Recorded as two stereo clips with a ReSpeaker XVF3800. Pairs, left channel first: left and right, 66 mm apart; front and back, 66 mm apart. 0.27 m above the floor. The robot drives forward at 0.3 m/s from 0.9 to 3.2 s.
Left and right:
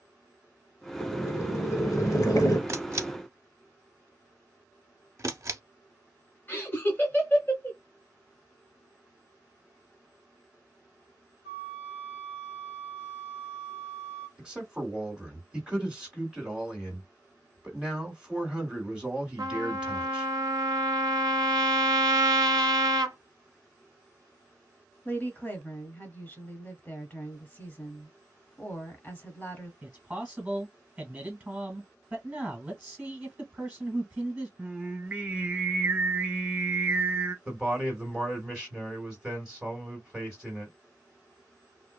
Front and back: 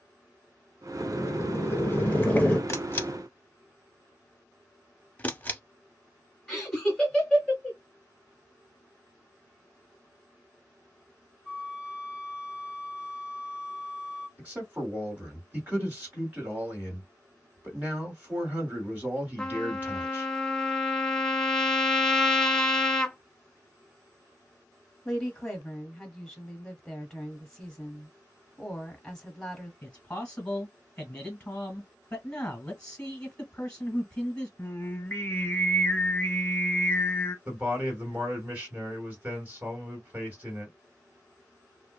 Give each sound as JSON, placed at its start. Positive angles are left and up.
{"t": 1.0, "sound": "boiling", "azimuth_deg": 40, "distance_m": 0.9}
{"t": 2.7, "sound": "a camera shutter", "azimuth_deg": -45, "distance_m": 0.6}
{"t": 6.5, "sound": "laughter", "azimuth_deg": 75, "distance_m": 1.1}
{"t": 11.4, "sound": "a flute", "azimuth_deg": -125, "distance_m": 1.1}
{"t": 14.4, "sound": "a man speaking", "azimuth_deg": -155, "distance_m": 1.5}
{"t": 19.4, "sound": "a trumpet", "azimuth_deg": -80, "distance_m": 0.6}
{"t": 25.1, "sound": "a woman speaking", "azimuth_deg": 80, "distance_m": 0.9}
{"t": 29.8, "sound": "a man speaking", "azimuth_deg": -50, "distance_m": 1.3}
{"t": 34.6, "sound": "singing", "azimuth_deg": -35, "distance_m": 1.3}
{"t": 37.5, "sound": "a man speaking", "azimuth_deg": -165, "distance_m": 1.8}